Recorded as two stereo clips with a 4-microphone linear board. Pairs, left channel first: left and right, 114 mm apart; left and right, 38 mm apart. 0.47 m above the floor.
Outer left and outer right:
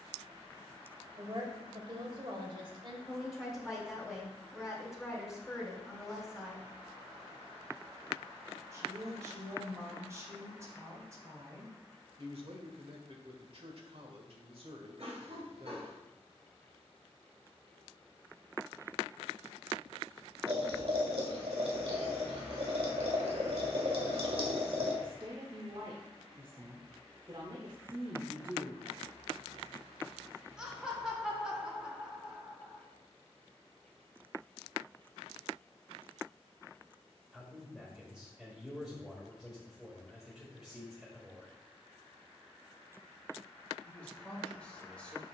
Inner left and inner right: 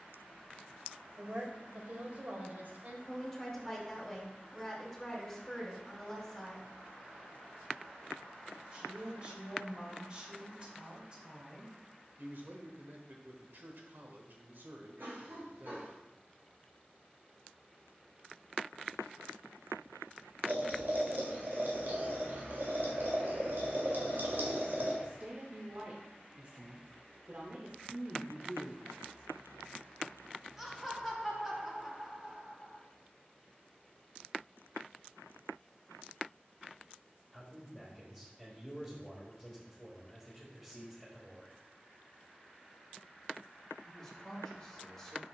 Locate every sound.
1.2 s a woman speaking: 45° right (ahead or behind), 1.7 m
3.1 s a woman speaking: centre (ahead or behind), 2 m
8.7 s a woman speaking: 30° right (ahead or behind), 2.5 m
12.2 s a man speaking: 60° right (ahead or behind), 1.5 m
15.0 s a cough: 70° right (ahead or behind), 4 m
20.5 s boiling: 60° right (ahead or behind), 1.6 m
25.0 s a woman speaking: 45° right (ahead or behind), 0.9 m
30.6 s laughter: 5° right (ahead or behind), 1.6 m
37.3 s a man speaking: 5° right (ahead or behind), 1.5 m
43.9 s a man speaking: 10° left (ahead or behind), 1.8 m